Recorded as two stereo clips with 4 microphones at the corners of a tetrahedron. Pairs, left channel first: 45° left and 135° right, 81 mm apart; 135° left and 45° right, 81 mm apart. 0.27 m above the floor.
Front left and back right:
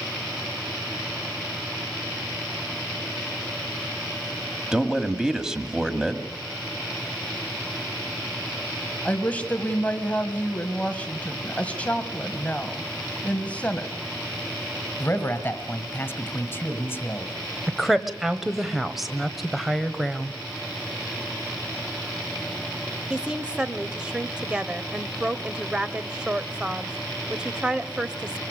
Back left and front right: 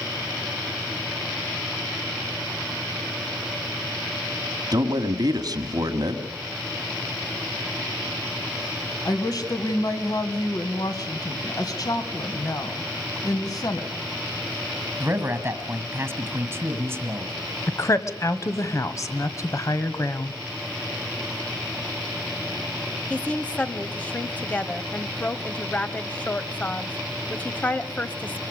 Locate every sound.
4.7 s a man speaking: 55° right, 1.7 m
9.1 s a woman speaking: 115° left, 1.9 m
15.0 s a man speaking: straight ahead, 1.8 m
17.7 s a woman speaking: 140° left, 1.2 m
23.1 s a woman speaking: 165° left, 0.9 m